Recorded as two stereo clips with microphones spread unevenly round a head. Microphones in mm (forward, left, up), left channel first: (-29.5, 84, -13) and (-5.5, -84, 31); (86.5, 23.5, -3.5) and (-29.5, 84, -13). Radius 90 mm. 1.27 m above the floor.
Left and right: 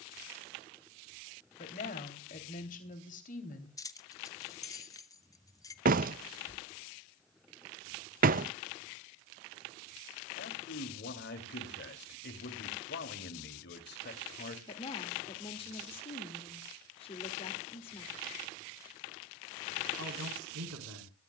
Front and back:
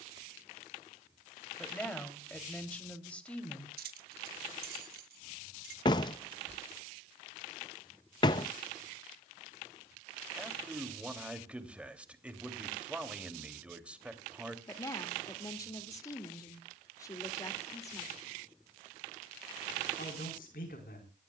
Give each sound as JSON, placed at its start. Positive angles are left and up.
{"t": 1.6, "sound": "a woman speaking", "azimuth_deg": 55, "distance_m": 3.5}
{"t": 3.8, "sound": "keys jangling", "azimuth_deg": 175, "distance_m": 1.3}
{"t": 5.8, "sound": "a door slam", "azimuth_deg": -85, "distance_m": 0.6}
{"t": 10.4, "sound": "a man speaking", "azimuth_deg": 70, "distance_m": 3.0}
{"t": 14.7, "sound": "a woman speaking", "azimuth_deg": 35, "distance_m": 2.5}
{"t": 20.0, "sound": "a man speaking", "azimuth_deg": -75, "distance_m": 4.5}